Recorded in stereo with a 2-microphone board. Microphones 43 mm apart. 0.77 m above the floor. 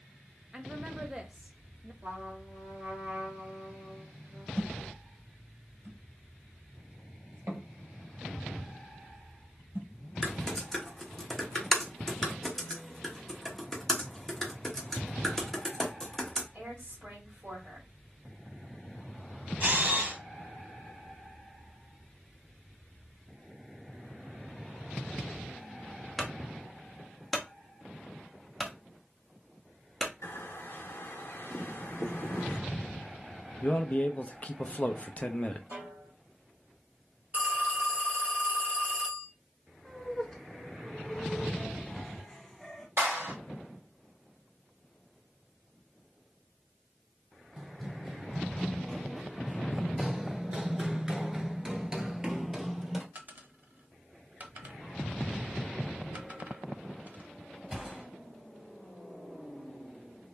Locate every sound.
0.5 s a woman speaking: 20° right (ahead or behind), 0.8 m
2.0 s a trumpet: 55° right (ahead or behind), 1.6 m
4.6 s a thud: 45° right (ahead or behind), 2 m
10.2 s typing on a keyboard: 10° left (ahead or behind), 1.1 m
16.6 s a woman speaking: 60° right (ahead or behind), 1.9 m
19.6 s a camera shutter: 40° right (ahead or behind), 0.9 m
26.2 s a clunk: 5° left (ahead or behind), 0.8 m
30.2 s a bird: 75° left (ahead or behind), 0.7 m
33.6 s a man speaking: 30° left (ahead or behind), 0.5 m
35.7 s a snare drum: 40° right (ahead or behind), 1.3 m
37.3 s a phone ringing: 35° right (ahead or behind), 1.6 m
39.9 s laughter: 10° left (ahead or behind), 1.0 m
43.0 s a clap: 65° right (ahead or behind), 2.5 m
47.6 s running footsteps: 5° right (ahead or behind), 2 m; by 53.0 s 15° right (ahead or behind), 1.3 m
53.1 s a dropped coin: 40° right (ahead or behind), 0.6 m
57.7 s a gunshot: 20° right (ahead or behind), 1.8 m